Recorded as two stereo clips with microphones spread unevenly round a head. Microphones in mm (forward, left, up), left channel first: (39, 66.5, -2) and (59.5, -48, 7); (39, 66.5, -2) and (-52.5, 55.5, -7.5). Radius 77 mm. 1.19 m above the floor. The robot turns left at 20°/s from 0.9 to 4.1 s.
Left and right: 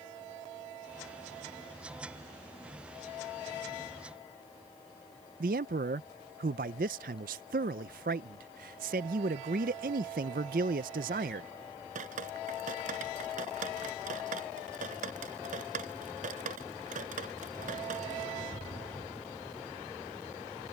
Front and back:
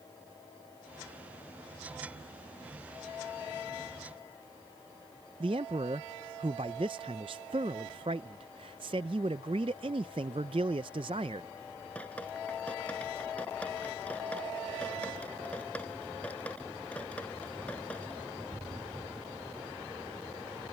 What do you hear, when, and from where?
5.4 s a man speaking: 115° right
11.9 s dripping: 75° right
18.5 s an explosion: 120° left